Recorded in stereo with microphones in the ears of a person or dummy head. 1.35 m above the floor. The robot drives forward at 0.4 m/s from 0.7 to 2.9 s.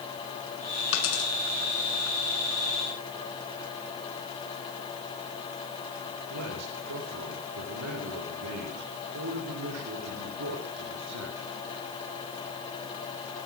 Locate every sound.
0.9 s a dropped coin: 80° left, 7 m
6.3 s a man speaking: 85° right, 5 m